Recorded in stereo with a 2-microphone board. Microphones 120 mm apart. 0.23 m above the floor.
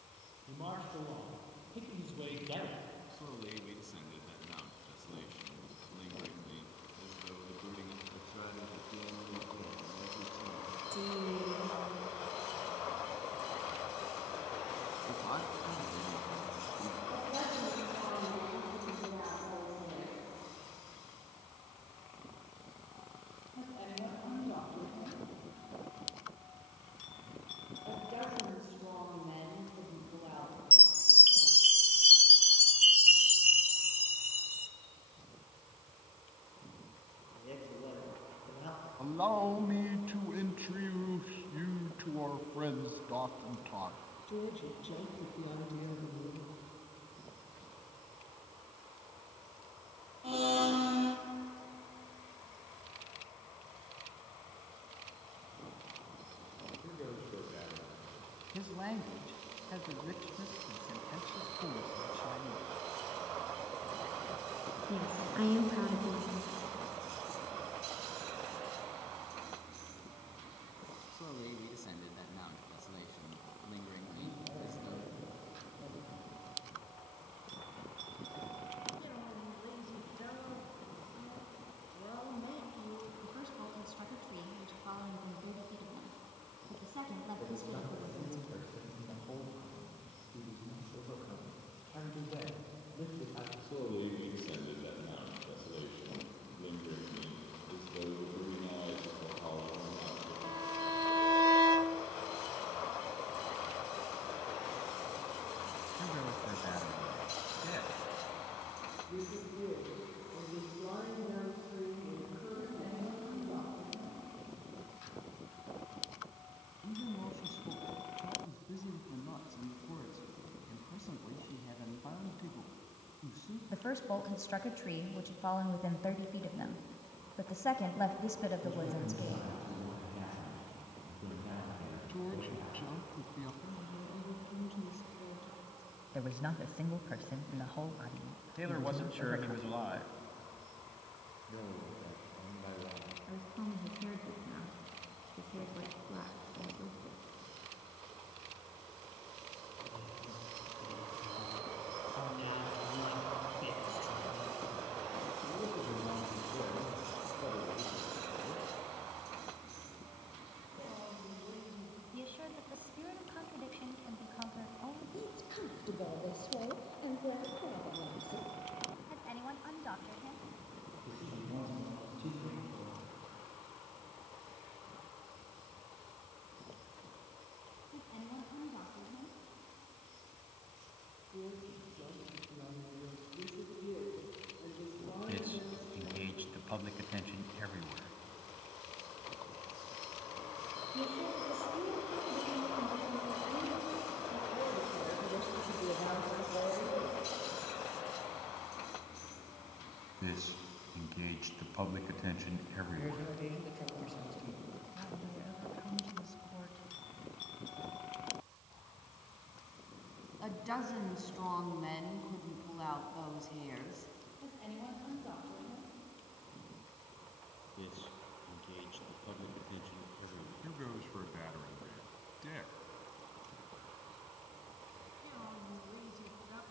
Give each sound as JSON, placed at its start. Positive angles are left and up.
{"t": 0.5, "sound": "a man speaking", "side_deg": -50, "distance_m": 5.5}
{"t": 3.1, "sound": "a man speaking", "side_deg": 0, "distance_m": 2.0}
{"t": 8.1, "sound": "a man speaking", "side_deg": 55, "distance_m": 2.5}
{"t": 10.9, "sound": "a woman speaking", "side_deg": -75, "distance_m": 4.5}
{"t": 15.1, "sound": "a man speaking", "side_deg": 40, "distance_m": 1.8}
{"t": 17.1, "sound": "a woman speaking", "side_deg": -45, "distance_m": 9.5}
{"t": 23.6, "sound": "a woman speaking", "side_deg": 70, "distance_m": 8.0}
{"t": 27.9, "sound": "a woman speaking", "side_deg": -55, "distance_m": 6.0}
{"t": 30.7, "sound": "a chime", "side_deg": 65, "distance_m": 0.9}
{"t": 37.3, "sound": "a man speaking", "side_deg": 65, "distance_m": 6.0}
{"t": 39.0, "sound": "a man speaking", "side_deg": -15, "distance_m": 1.2}
{"t": 44.3, "sound": "a woman speaking", "side_deg": 65, "distance_m": 3.5}
{"t": 50.2, "sound": "a blender", "side_deg": -60, "distance_m": 2.5}
{"t": 56.8, "sound": "a man speaking", "side_deg": 5, "distance_m": 6.0}
{"t": 58.5, "sound": "a man speaking", "side_deg": -10, "distance_m": 1.4}
{"t": 64.9, "sound": "a woman speaking", "side_deg": -15, "distance_m": 3.5}
{"t": 71.1, "sound": "a man speaking", "side_deg": 30, "distance_m": 1.4}
{"t": 74.0, "sound": "a man speaking", "side_deg": -20, "distance_m": 8.5}
{"t": 79.0, "sound": "a woman speaking", "side_deg": 40, "distance_m": 3.5}
{"t": 83.2, "sound": "a woman speaking", "side_deg": -40, "distance_m": 2.0}
{"t": 87.4, "sound": "a man speaking", "side_deg": 15, "distance_m": 8.0}
{"t": 93.6, "sound": "a man speaking", "side_deg": 45, "distance_m": 6.0}
{"t": 100.4, "sound": "a violin", "side_deg": -35, "distance_m": 0.6}
{"t": 106.0, "sound": "a man speaking", "side_deg": 25, "distance_m": 1.1}
{"t": 109.1, "sound": "a woman speaking", "side_deg": -15, "distance_m": 6.5}
{"t": 112.5, "sound": "a woman speaking", "side_deg": -55, "distance_m": 8.5}
{"t": 116.8, "sound": "a woman speaking", "side_deg": 30, "distance_m": 1.7}
{"t": 123.7, "sound": "a woman speaking", "side_deg": 25, "distance_m": 1.0}
{"t": 128.6, "sound": "a man speaking", "side_deg": -65, "distance_m": 6.5}
{"t": 132.1, "sound": "a woman speaking", "side_deg": 15, "distance_m": 1.4}
{"t": 133.6, "sound": "a woman speaking", "side_deg": 65, "distance_m": 3.5}
{"t": 136.1, "sound": "a man speaking", "side_deg": -10, "distance_m": 0.9}
{"t": 138.6, "sound": "a man speaking", "side_deg": -5, "distance_m": 1.5}
{"t": 141.5, "sound": "a man speaking", "side_deg": 45, "distance_m": 3.5}
{"t": 143.3, "sound": "a woman speaking", "side_deg": 10, "distance_m": 2.0}
{"t": 149.9, "sound": "a man speaking", "side_deg": 60, "distance_m": 3.0}
{"t": 155.4, "sound": "a man speaking", "side_deg": 30, "distance_m": 4.0}
{"t": 160.7, "sound": "a woman speaking", "side_deg": -35, "distance_m": 7.0}
{"t": 162.1, "sound": "a woman speaking", "side_deg": -15, "distance_m": 1.7}
{"t": 165.1, "sound": "a woman speaking", "side_deg": 40, "distance_m": 3.5}
{"t": 169.1, "sound": "a woman speaking", "side_deg": 15, "distance_m": 1.2}
{"t": 171.1, "sound": "a man speaking", "side_deg": -75, "distance_m": 6.0}
{"t": 177.9, "sound": "a woman speaking", "side_deg": 55, "distance_m": 2.0}
{"t": 181.3, "sound": "a woman speaking", "side_deg": -20, "distance_m": 8.0}
{"t": 183.3, "sound": "a woman speaking", "side_deg": 55, "distance_m": 6.5}
{"t": 185.3, "sound": "a man speaking", "side_deg": -15, "distance_m": 1.3}
{"t": 190.9, "sound": "a woman speaking", "side_deg": -65, "distance_m": 5.5}
{"t": 194.5, "sound": "a woman speaking", "side_deg": 60, "distance_m": 7.0}
{"t": 200.2, "sound": "a man speaking", "side_deg": -30, "distance_m": 1.5}
{"t": 202.9, "sound": "a man speaking", "side_deg": 0, "distance_m": 5.5}
{"t": 204.9, "sound": "a woman speaking", "side_deg": 5, "distance_m": 1.5}
{"t": 210.4, "sound": "a woman speaking", "side_deg": 0, "distance_m": 2.0}
{"t": 214.4, "sound": "a woman speaking", "side_deg": -5, "distance_m": 7.5}
{"t": 217.8, "sound": "a man speaking", "side_deg": 65, "distance_m": 2.5}
{"t": 220.6, "sound": "a man speaking", "side_deg": 0, "distance_m": 1.4}
{"t": 225.2, "sound": "a woman speaking", "side_deg": -35, "distance_m": 2.5}